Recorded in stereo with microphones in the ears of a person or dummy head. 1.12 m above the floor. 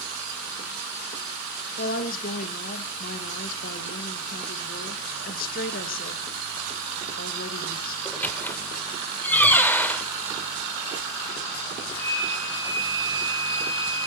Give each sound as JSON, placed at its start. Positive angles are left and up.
{"t": 1.8, "sound": "a woman speaking", "side_deg": 45, "distance_m": 1.6}
{"t": 8.1, "sound": "a squeak", "side_deg": 10, "distance_m": 1.3}
{"t": 11.9, "sound": "a flute", "side_deg": -20, "distance_m": 8.0}